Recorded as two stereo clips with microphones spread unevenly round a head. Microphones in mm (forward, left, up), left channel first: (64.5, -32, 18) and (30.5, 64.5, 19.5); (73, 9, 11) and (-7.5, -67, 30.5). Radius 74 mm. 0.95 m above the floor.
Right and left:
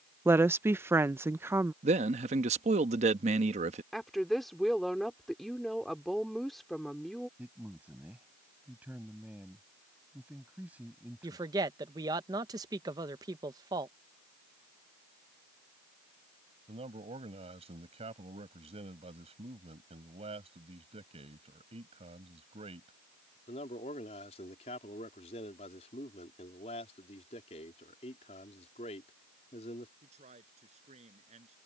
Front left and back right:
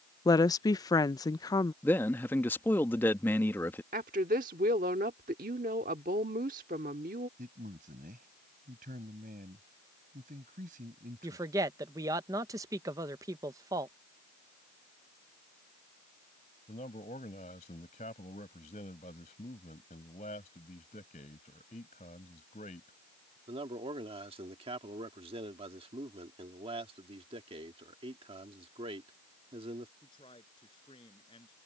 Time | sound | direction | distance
0.2 | a woman speaking | 50° left | ?
1.8 | a man speaking | 115° left | ?
3.9 | a woman speaking | 160° right | ?
7.4 | a man speaking | 170° right | ?
11.2 | a woman speaking | 155° left | ?
16.7 | a man speaking | 90° left | ?
23.5 | a man speaking | 100° right | ?
30.0 | a man speaking | 105° left | ?